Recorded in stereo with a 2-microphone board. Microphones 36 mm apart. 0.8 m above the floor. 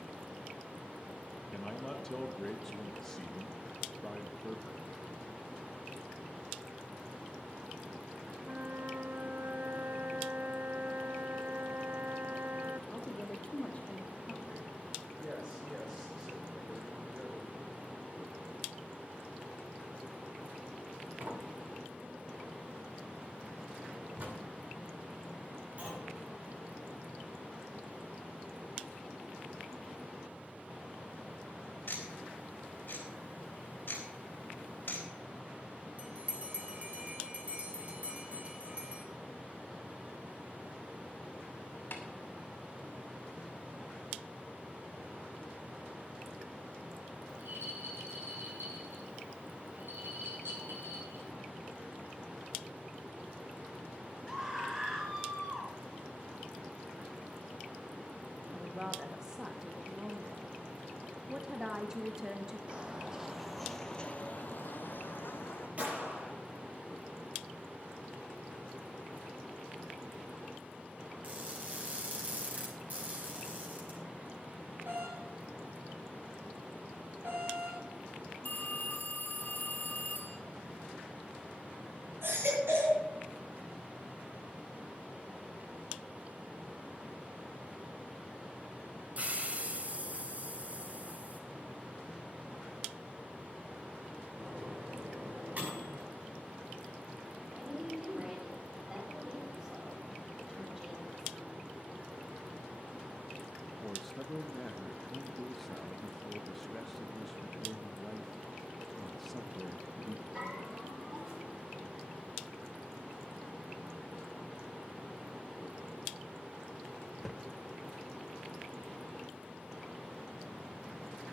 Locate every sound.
1.5 s a man speaking: 15° left (ahead or behind), 0.7 m
8.4 s a flute: 65° right (ahead or behind), 0.6 m
12.9 s a woman speaking: 25° left (ahead or behind), 1.9 m
15.2 s a man speaking: 20° right (ahead or behind), 2.5 m
21.2 s a sliding door: 50° right (ahead or behind), 2.5 m
25.8 s a clunk: 35° right (ahead or behind), 8 m
31.9 s ticking: 55° left (ahead or behind), 4 m
36.0 s a bell: 35° right (ahead or behind), 3.5 m
41.9 s tapping: 55° left (ahead or behind), 2.5 m
47.3 s a rattle: 75° right (ahead or behind), 6.5 m
54.3 s a scream: 10° right (ahead or behind), 4.5 m
58.5 s a woman speaking: 15° right (ahead or behind), 0.8 m
62.7 s footsteps: 25° right (ahead or behind), 1.6 m; by 65.7 s 65° left (ahead or behind), 2 m
65.8 s a gunshot: 35° right (ahead or behind), 7 m
71.2 s crushing: 40° right (ahead or behind), 4 m
74.8 s a doorbell: 55° right (ahead or behind), 6 m
78.5 s a phone ringing: 50° left (ahead or behind), 2.5 m
82.2 s a baby crying: 70° right (ahead or behind), 7 m
89.2 s a hiss: 40° right (ahead or behind), 1.6 m
94.4 s a microwave: 40° right (ahead or behind), 6 m
97.5 s a woman speaking: 20° right (ahead or behind), 4 m
103.8 s a man speaking: centre (ahead or behind), 0.6 m
110.3 s a bell: 20° right (ahead or behind), 8 m
117.2 s a thud: 5° left (ahead or behind), 0.5 m